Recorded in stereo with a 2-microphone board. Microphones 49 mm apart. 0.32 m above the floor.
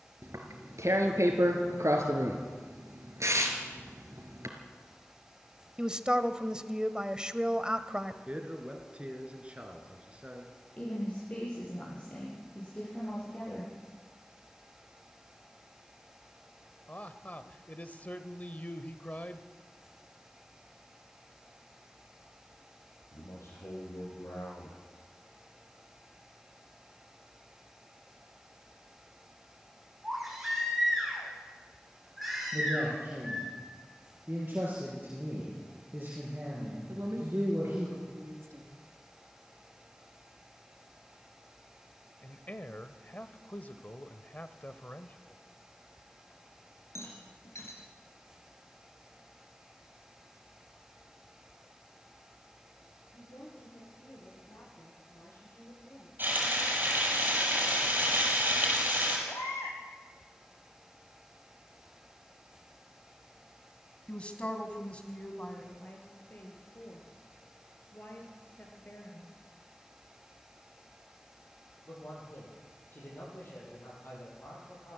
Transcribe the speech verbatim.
Tearing paper across the room. He was startled from this view by a shrill outcry. Deirdre wept tears and shouted when she said, "Even his face is not the same. He's different altogether." "Ah, it is certainly you," he cried. "You must hold your ground." The death came. He entrusted to me, his companion, to do what he pleased him. An air half quizzical and half deferential. He was startled from this view by the light phase four. Why kept bearing? But one thing, she did not wish her to have either art or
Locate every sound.
0.2 s tearing paper: 80° right, 3 m
5.8 s a man speaking: 15° right (ahead or behind), 1.2 m
8.3 s a man speaking: 25° right (ahead or behind), 3.5 m
10.8 s a woman speaking: 30° left (ahead or behind), 7.5 m
16.9 s a man speaking: 30° left (ahead or behind), 1.2 m
23.1 s a man speaking: 70° left (ahead or behind), 8.5 m
30.0 s a baby crying: centre (ahead or behind), 6.5 m
32.5 s a man speaking: 35° right (ahead or behind), 6.5 m
36.9 s a woman speaking: 70° right (ahead or behind), 4.5 m
42.2 s a man speaking: 35° left (ahead or behind), 1.1 m
47.0 s a rattle: 75° left (ahead or behind), 4.5 m
53.1 s a woman speaking: 75° left (ahead or behind), 10 m
56.2 s frying: 40° right (ahead or behind), 7 m
59.3 s a baby crying: 85° left, 5 m
64.1 s a man speaking: 25° left (ahead or behind), 3 m
65.7 s a woman speaking: 40° left (ahead or behind), 5.5 m
71.8 s a man speaking: 50° left (ahead or behind), 10 m